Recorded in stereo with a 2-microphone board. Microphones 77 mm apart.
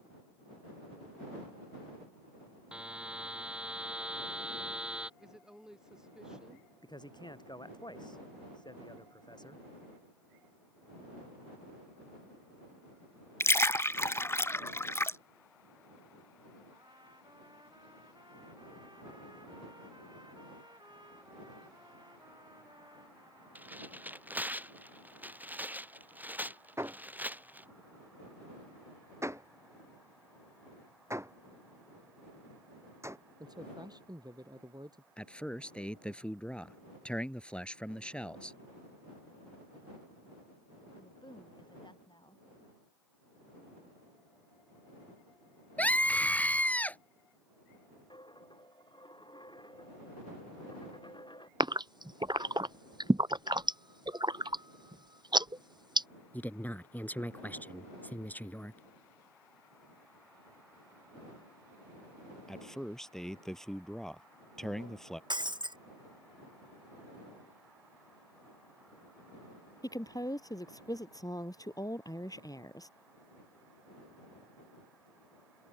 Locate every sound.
2.7 s a buzzer: 15° right (ahead or behind)
5.2 s a woman speaking: 10° right (ahead or behind)
6.8 s a man speaking: 70° left (ahead or behind)
13.4 s a splash: 35° left (ahead or behind)
16.7 s a trumpet: 75° right (ahead or behind)
23.6 s tearing paper: 25° right (ahead or behind)
26.8 s hammering: 40° right (ahead or behind)
33.4 s a man speaking: 60° right (ahead or behind)
35.2 s a man speaking: 15° left (ahead or behind)
41.0 s a woman speaking: 80° left
45.8 s a scream: 20° left (ahead or behind)
48.1 s a dropped coin: 85° left
51.6 s a gasp: 80° right
56.3 s a woman speaking: 25° left (ahead or behind)
62.5 s a man speaking: 5° left (ahead or behind)
65.3 s breaking glass: 75° right (ahead or behind)
69.8 s a woman speaking: 50° left (ahead or behind)